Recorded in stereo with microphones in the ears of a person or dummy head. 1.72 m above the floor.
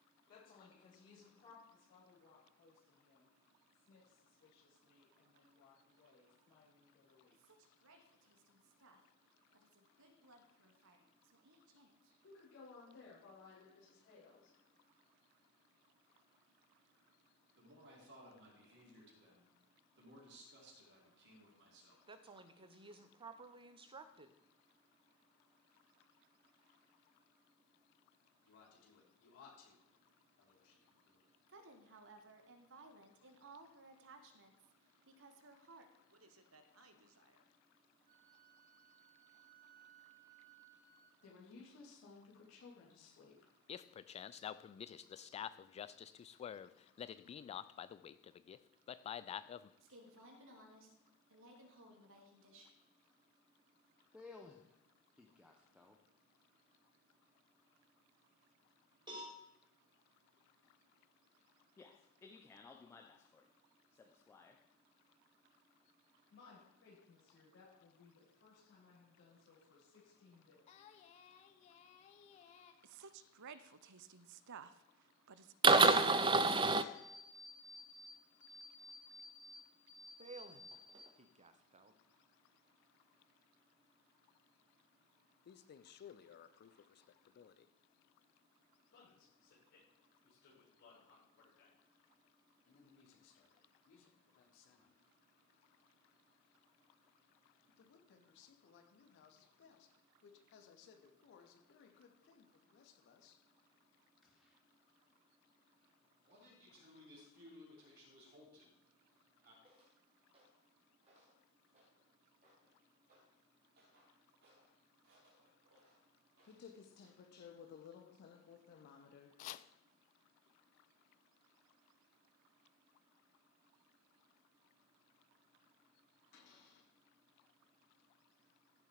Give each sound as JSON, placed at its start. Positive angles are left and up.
{"t": 0.3, "sound": "a woman speaking", "side_deg": 50, "distance_m": 5.5}
{"t": 1.7, "sound": "a woman speaking", "side_deg": 75, "distance_m": 7.0}
{"t": 7.3, "sound": "a woman speaking", "side_deg": -70, "distance_m": 2.0}
{"t": 12.2, "sound": "a woman speaking", "side_deg": 85, "distance_m": 7.0}
{"t": 17.6, "sound": "a man speaking", "side_deg": -60, "distance_m": 5.0}
{"t": 22.1, "sound": "a woman speaking", "side_deg": -25, "distance_m": 0.6}
{"t": 28.4, "sound": "a man speaking", "side_deg": 80, "distance_m": 6.0}
{"t": 31.5, "sound": "a woman speaking", "side_deg": -65, "distance_m": 1.2}
{"t": 36.0, "sound": "a man speaking", "side_deg": -80, "distance_m": 1.3}
{"t": 38.1, "sound": "a flute", "side_deg": -45, "distance_m": 1.5}
{"t": 41.2, "sound": "a woman speaking", "side_deg": 85, "distance_m": 3.0}
{"t": 43.7, "sound": "a man speaking", "side_deg": 35, "distance_m": 0.6}
{"t": 49.8, "sound": "a woman speaking", "side_deg": -75, "distance_m": 3.5}
{"t": 54.1, "sound": "a man speaking", "side_deg": -5, "distance_m": 0.8}
{"t": 59.1, "sound": "a cowbell", "side_deg": -25, "distance_m": 3.5}
{"t": 61.8, "sound": "a man speaking", "side_deg": 15, "distance_m": 0.9}
{"t": 66.3, "sound": "a woman speaking", "side_deg": 70, "distance_m": 8.0}
{"t": 70.7, "sound": "singing", "side_deg": 40, "distance_m": 1.4}
{"t": 72.8, "sound": "a woman speaking", "side_deg": -65, "distance_m": 0.8}
{"t": 75.6, "sound": "a drill", "side_deg": -25, "distance_m": 0.5}
{"t": 76.9, "sound": "an alarm clock", "side_deg": -25, "distance_m": 1.1}
{"t": 80.2, "sound": "a man speaking", "side_deg": -35, "distance_m": 1.0}
{"t": 85.5, "sound": "a man speaking", "side_deg": 55, "distance_m": 0.8}
{"t": 88.9, "sound": "a man speaking", "side_deg": 60, "distance_m": 6.0}
{"t": 92.7, "sound": "a man speaking", "side_deg": 80, "distance_m": 4.5}
{"t": 97.7, "sound": "a man speaking", "side_deg": 70, "distance_m": 2.5}
{"t": 104.2, "sound": "a gunshot", "side_deg": 0, "distance_m": 3.5}
{"t": 106.3, "sound": "a man speaking", "side_deg": -55, "distance_m": 4.5}
{"t": 109.6, "sound": "footsteps", "side_deg": -25, "distance_m": 4.5}
{"t": 116.5, "sound": "a woman speaking", "side_deg": 60, "distance_m": 1.4}
{"t": 119.4, "sound": "chopping", "side_deg": 45, "distance_m": 0.5}
{"t": 126.3, "sound": "a cupboard door", "side_deg": 80, "distance_m": 7.5}